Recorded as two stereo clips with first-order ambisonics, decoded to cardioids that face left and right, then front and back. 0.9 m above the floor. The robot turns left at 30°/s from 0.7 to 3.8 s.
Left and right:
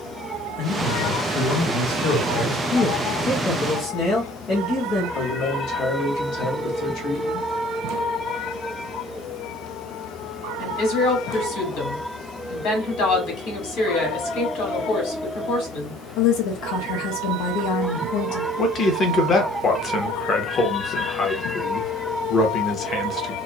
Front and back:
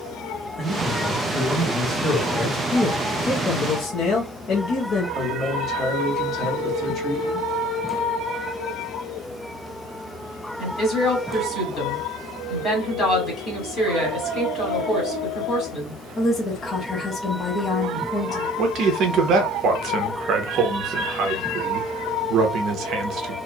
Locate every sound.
0.6 s a man speaking: 110° left, 1.8 m; by 2.6 s 55° left, 1.8 m
2.7 s a man speaking: 70° left, 0.9 m; by 5.0 s 40° left, 0.9 m
5.2 s a man speaking: 70° left, 1.7 m
10.6 s a woman speaking: 70° left, 2 m
16.2 s a woman speaking: 70° left, 1.0 m
18.6 s a man speaking: 145° left, 0.8 m